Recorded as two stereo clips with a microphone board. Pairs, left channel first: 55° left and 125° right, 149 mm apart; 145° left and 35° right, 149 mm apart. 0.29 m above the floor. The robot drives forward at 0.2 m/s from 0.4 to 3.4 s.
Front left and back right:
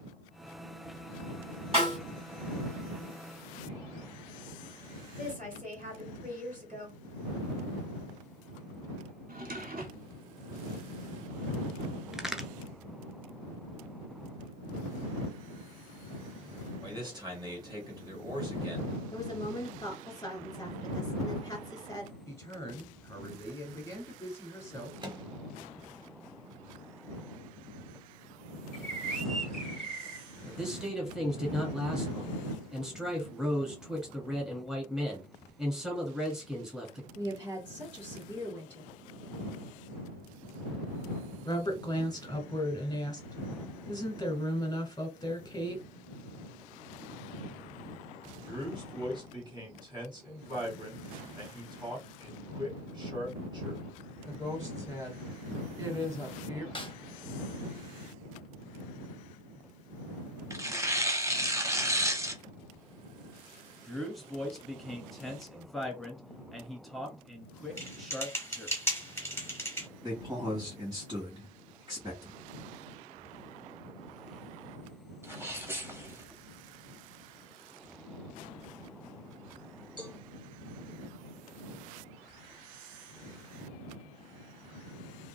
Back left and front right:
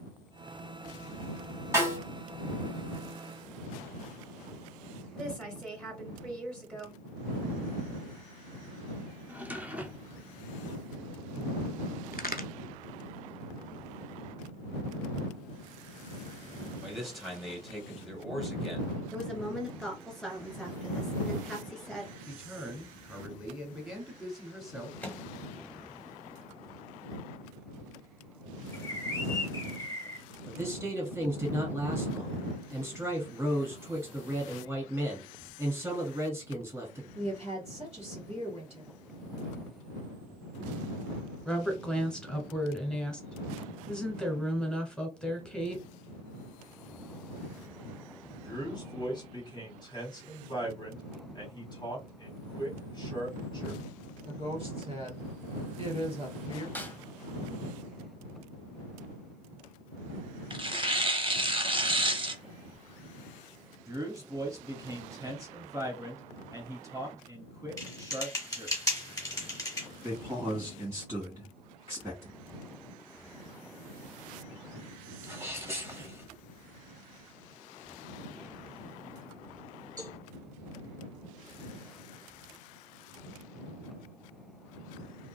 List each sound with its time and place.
1.7 s a snare drum: 95° right, 2 m; by 2.0 s 100° right, 2 m
5.2 s a woman speaking: 130° right, 2.5 m
9.3 s a drawer: 115° right, 0.6 m
12.1 s a crack: 150° left, 0.5 m
16.8 s a man speaking: 125° right, 1.4 m
19.1 s a woman speaking: 65° left, 1.1 m
22.3 s a man speaking: 45° left, 1.0 m
25.0 s a microwave: 145° right, 0.8 m
28.7 s a bird: 145° left, 1.0 m
30.5 s a man speaking: 45° right, 1.2 m
37.1 s a woman speaking: 70° right, 1.7 m
41.5 s a woman speaking: 70° left, 1.0 m
48.4 s a man speaking: 170° right, 1.6 m
54.3 s a woman speaking: 70° right, 1.8 m
56.8 s a snare drum: 75° left, 0.5 m
60.5 s tearing paper: 65° right, 0.5 m
63.9 s a man speaking: 30° right, 1.0 m
67.8 s typing on a keyboard: 110° left, 1.3 m
70.0 s a man speaking: 90° right, 1.8 m
75.2 s a sneeze: 75° right, 1.0 m
80.0 s a cowbell: 85° right, 1.7 m